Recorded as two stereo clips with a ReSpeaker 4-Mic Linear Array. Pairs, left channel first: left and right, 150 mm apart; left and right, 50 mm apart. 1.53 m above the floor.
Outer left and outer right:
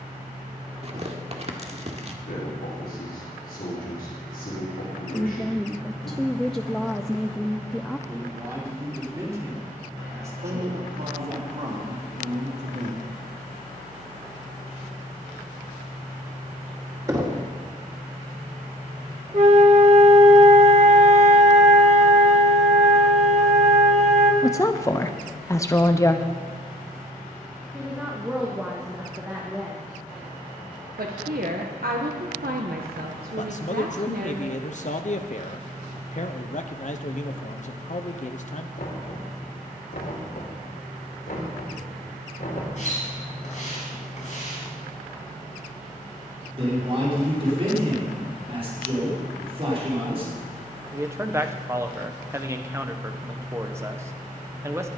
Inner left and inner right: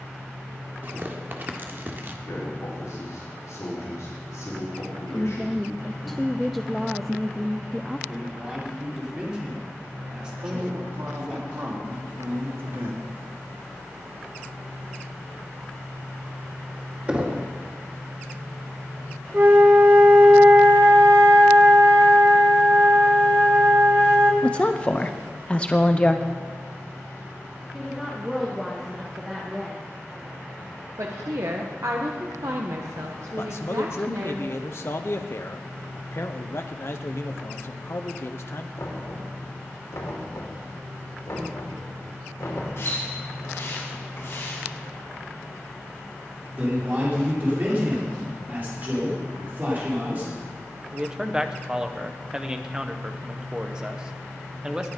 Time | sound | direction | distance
0.8 | tearing paper | 45° right (ahead or behind) | 1.5 m
2.3 | a man speaking | 80° left | 4.5 m
5.1 | a woman speaking | centre (ahead or behind) | 0.5 m
8.1 | a man speaking | 20° right (ahead or behind) | 4 m
10.4 | a man speaking | 50° right (ahead or behind) | 3 m
17.1 | knocking | 25° right (ahead or behind) | 2.5 m
19.3 | a flute | 45° right (ahead or behind) | 1.6 m
24.4 | a woman speaking | 20° left (ahead or behind) | 0.7 m
27.7 | a woman speaking | 5° right (ahead or behind) | 1.9 m
31.0 | a woman speaking | 85° right | 1.2 m
33.4 | a man speaking | 55° left (ahead or behind) | 0.9 m
38.8 | knocking | 75° left (ahead or behind) | 3.5 m
42.8 | a splash | 55° left (ahead or behind) | 6 m
46.6 | a man speaking | 40° right (ahead or behind) | 4.5 m
50.9 | a man speaking | 20° right (ahead or behind) | 1.2 m